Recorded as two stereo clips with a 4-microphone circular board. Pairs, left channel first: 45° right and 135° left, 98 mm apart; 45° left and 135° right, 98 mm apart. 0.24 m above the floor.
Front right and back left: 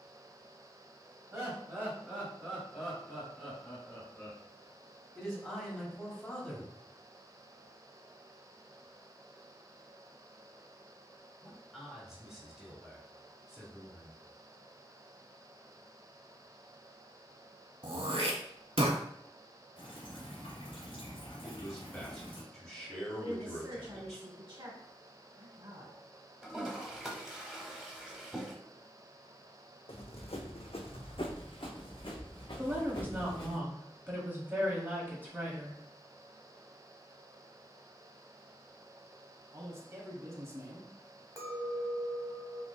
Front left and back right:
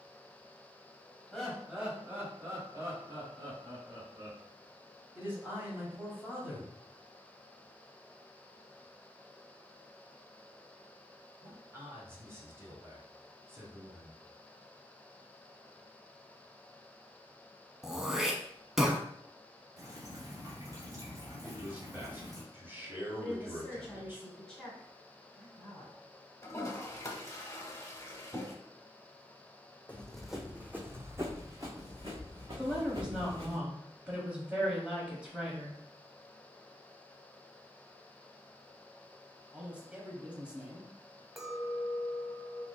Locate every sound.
1.3 s laughter: 125° left, 1.3 m; by 4.4 s 120° right, 2 m
5.2 s a man speaking: 120° right, 1.5 m
11.4 s a man speaking: 145° right, 1.3 m
17.8 s throat clearing: 140° left, 0.7 m
19.8 s dripping: 80° right, 1.6 m
21.4 s a man speaking: 125° right, 1.3 m
23.2 s a woman speaking: 125° left, 2.0 m
26.4 s a toilet flushing: 60° left, 0.8 m
29.9 s running footsteps: 30° right, 0.8 m; by 33.6 s 95° right, 2 m
32.6 s a woman speaking: 165° left, 1.2 m
39.5 s a man speaking: 160° left, 1.0 m
41.4 s a clink: 140° left, 0.6 m